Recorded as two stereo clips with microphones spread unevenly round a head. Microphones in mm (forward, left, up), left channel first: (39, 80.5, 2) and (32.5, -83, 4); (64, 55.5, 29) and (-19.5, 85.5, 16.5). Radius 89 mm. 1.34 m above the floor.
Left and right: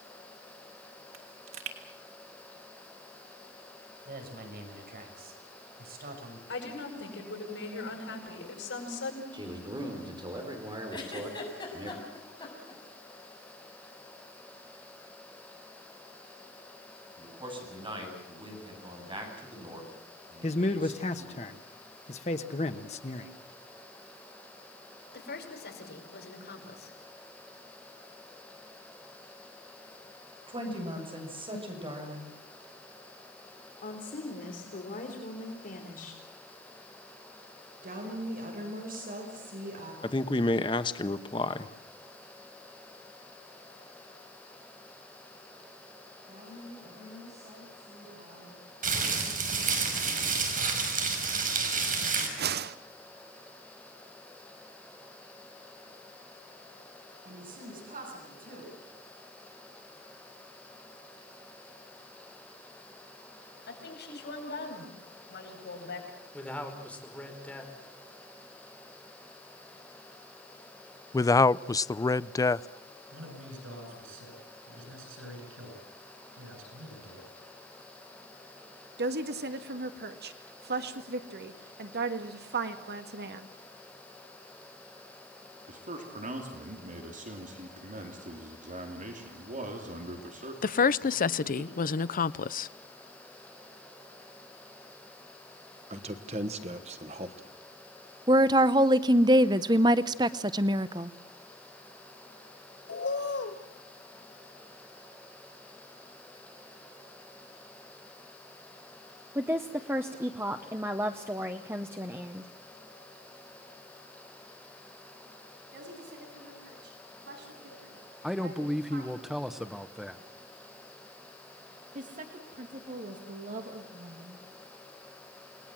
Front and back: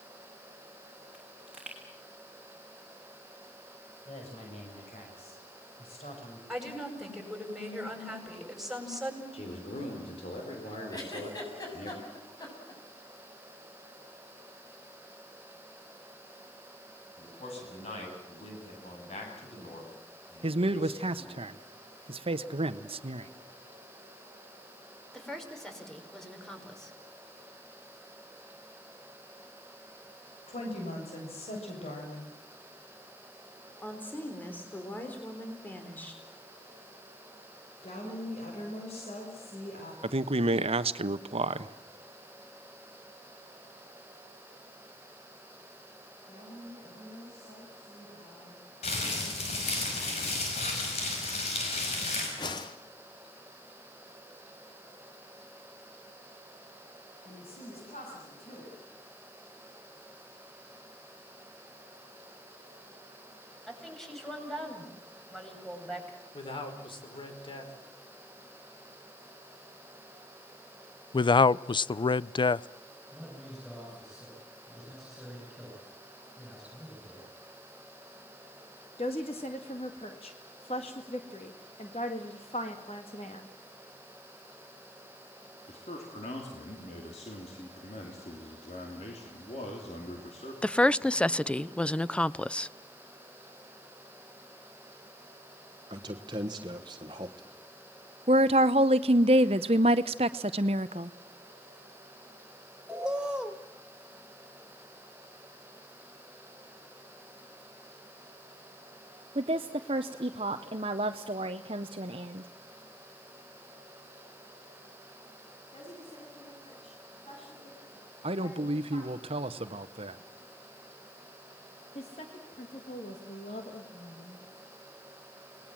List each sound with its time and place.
1.1 s a pop: 115° right, 3 m
4.0 s a woman speaking: 65° right, 6 m
6.5 s a woman speaking: 75° left, 8.5 m
9.3 s a man speaking: 30° right, 4.5 m
10.9 s a giggle: 25° left, 7.5 m
17.2 s a man speaking: 35° right, 8.5 m
20.4 s a man speaking: 145° left, 1.1 m
25.1 s a woman speaking: 65° left, 5.5 m
30.5 s a woman speaking: 35° right, 7 m
33.8 s a woman speaking: 50° left, 3.5 m
37.8 s a woman speaking: 55° right, 5 m
40.0 s a man speaking: 155° left, 1.0 m
46.3 s a woman speaking: 45° right, 9.5 m
48.8 s crumpling: 55° right, 5.5 m
52.4 s a whoosh: 75° right, 1.0 m
57.2 s a woman speaking: 60° right, 7 m
63.7 s a woman speaking: 65° left, 7.5 m
66.3 s a man speaking: 5° left, 5 m
71.1 s a man speaking: 15° left, 0.6 m
73.1 s a man speaking: 110° right, 9.5 m
79.0 s a woman speaking: 70° right, 1.9 m
85.7 s a man speaking: 50° right, 3 m
90.6 s a woman speaking: 60° left, 0.8 m
95.9 s a man speaking: 150° right, 1.3 m
98.3 s a woman speaking: 165° right, 0.6 m
102.9 s a bird: 75° left, 2.5 m
109.3 s a woman speaking: 170° right, 0.8 m
115.7 s a woman speaking: 80° right, 8.5 m
118.2 s a man speaking: straight behind, 1.0 m
122.0 s a woman speaking: 50° right, 2.5 m